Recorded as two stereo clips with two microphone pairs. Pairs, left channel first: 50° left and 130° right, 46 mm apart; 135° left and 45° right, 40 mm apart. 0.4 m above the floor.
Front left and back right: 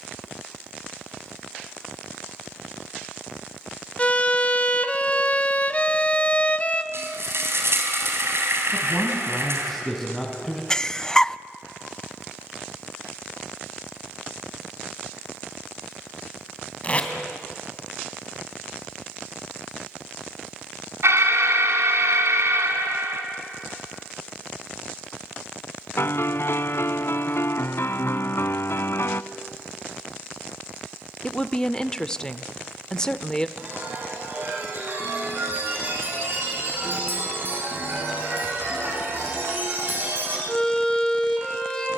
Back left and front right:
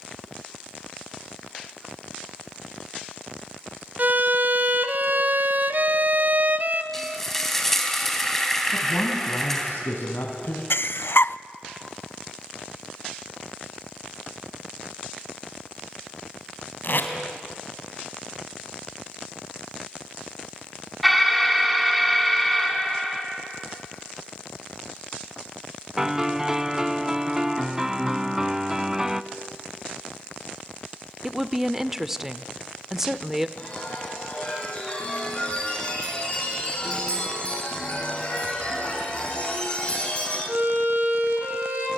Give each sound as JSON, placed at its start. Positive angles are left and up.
{"t": 4.0, "sound": "a violin", "azimuth_deg": -10, "distance_m": 1.1}
{"t": 6.9, "sound": "frying", "azimuth_deg": -145, "distance_m": 3.5}
{"t": 8.7, "sound": "a man speaking", "azimuth_deg": 140, "distance_m": 3.5}
{"t": 10.7, "sound": "breathing", "azimuth_deg": 125, "distance_m": 0.5}
{"t": 16.8, "sound": "tape being pulled", "azimuth_deg": 110, "distance_m": 2.5}
{"t": 21.0, "sound": "an alarm", "azimuth_deg": -135, "distance_m": 3.0}
{"t": 26.0, "sound": "a piano", "azimuth_deg": 25, "distance_m": 0.6}
{"t": 31.2, "sound": "a woman speaking", "azimuth_deg": 10, "distance_m": 0.9}
{"t": 33.6, "sound": "a chime", "azimuth_deg": -165, "distance_m": 9.5}
{"t": 40.5, "sound": "a violin", "azimuth_deg": -25, "distance_m": 5.5}